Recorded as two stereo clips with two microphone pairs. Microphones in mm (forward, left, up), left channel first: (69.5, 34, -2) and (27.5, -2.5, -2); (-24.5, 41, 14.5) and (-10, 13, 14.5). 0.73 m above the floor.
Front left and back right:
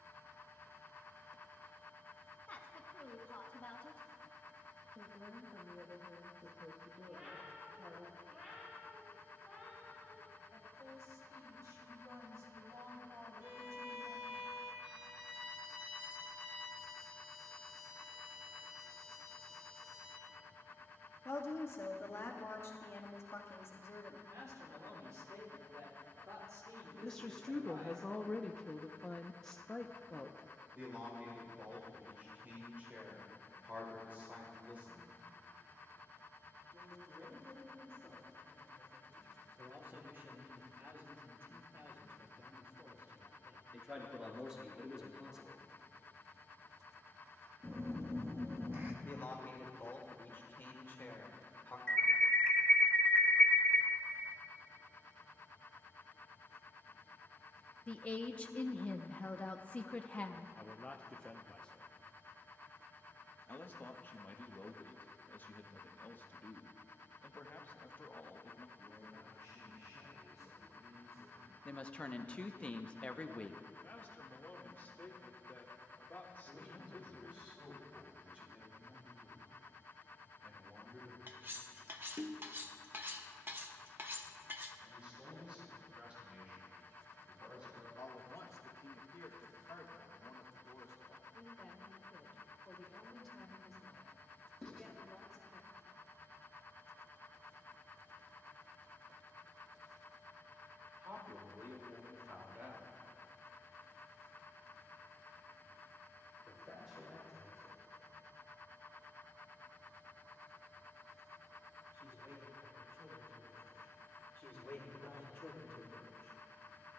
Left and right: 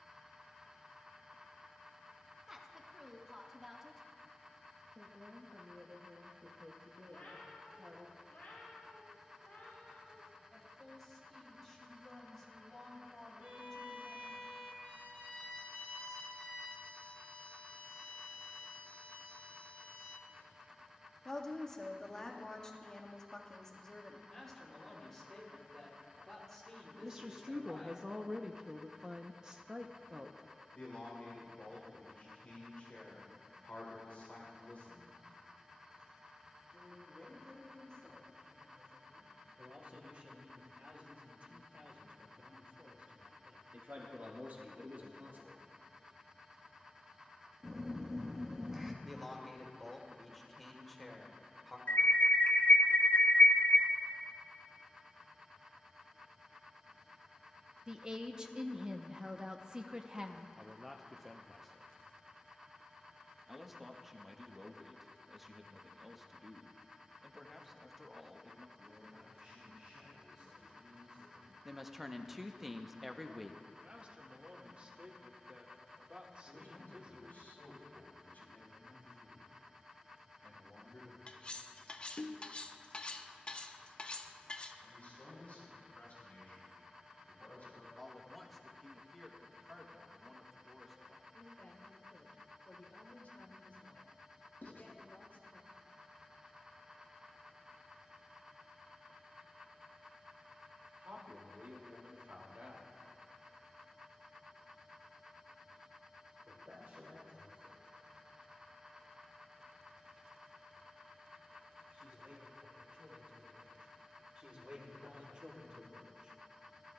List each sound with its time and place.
2.5 s a woman speaking: 10° left, 1.2 m
5.0 s a woman speaking: 95° right, 1.0 m
7.1 s a cat meowing: 155° left, 4.5 m
10.5 s a woman speaking: 155° right, 3.5 m
13.4 s a violin: 85° right, 1.8 m
14.8 s a violin: 150° left, 1.9 m
21.2 s a woman speaking: 55° left, 1.3 m
24.3 s a man speaking: 160° right, 3 m
27.0 s a woman speaking: 15° right, 0.5 m
30.7 s a man speaking: 165° left, 3 m
36.7 s a woman speaking: straight behind, 1.8 m
39.6 s a man speaking: 95° right, 1.8 m
43.7 s a man speaking: 60° right, 1.6 m
47.6 s a phone buzzing: 140° right, 1.0 m
49.0 s a man speaking: 35° left, 1.4 m
51.9 s an alarm: 120° left, 2 m
57.9 s a woman speaking: 5° right, 0.6 m
60.6 s a man speaking: 30° left, 0.5 m
63.5 s a man speaking: 20° left, 0.9 m
68.8 s a man speaking: 130° right, 4.5 m
71.7 s a woman speaking: 20° left, 0.6 m
73.8 s a man speaking: 10° right, 1.5 m
76.5 s a man speaking: 155° left, 5 m
81.3 s cutlery clinking: 170° left, 0.6 m
84.8 s a man speaking: 155° left, 3 m
88.0 s a man speaking: 35° left, 1.3 m
91.3 s a woman speaking: 130° left, 1.8 m
94.6 s writing: 120° left, 1.9 m
101.0 s a man speaking: 90° right, 2 m
106.5 s a man speaking: 65° right, 3 m
111.9 s a man speaking: 100° right, 3 m
114.3 s a man speaking: 15° right, 2.5 m